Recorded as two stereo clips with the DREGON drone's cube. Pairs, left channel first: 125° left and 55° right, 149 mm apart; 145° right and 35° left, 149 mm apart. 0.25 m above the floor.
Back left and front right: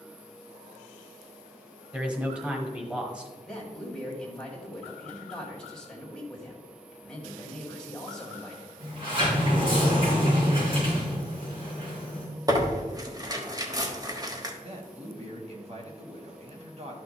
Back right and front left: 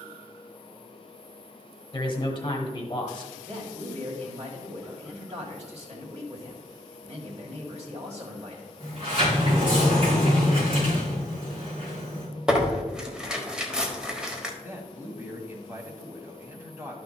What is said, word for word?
There is no time to be lost. Then Bluebeard invited the widow and her daughters to spend a week with him. Many of their neighbors he also invited. Then Bluebeard invited the widow and her daughters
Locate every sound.
1.9 s a man speaking: 135° right, 1.3 m
3.5 s a man speaking: 40° left, 2 m
8.8 s a sliding door: 5° right, 3.5 m
12.5 s tearing paper: 45° right, 1.2 m
14.6 s a man speaking: 35° right, 1.6 m